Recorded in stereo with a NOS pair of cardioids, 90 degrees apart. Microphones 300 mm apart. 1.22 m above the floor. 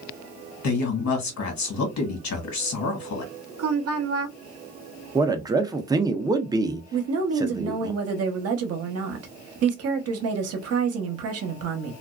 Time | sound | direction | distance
0.6 | a woman speaking | 60° left | 1.4 m
3.6 | a woman speaking | 50° right | 0.8 m
5.2 | a man speaking | 10° right | 0.6 m
6.9 | a woman speaking | 55° right | 1.0 m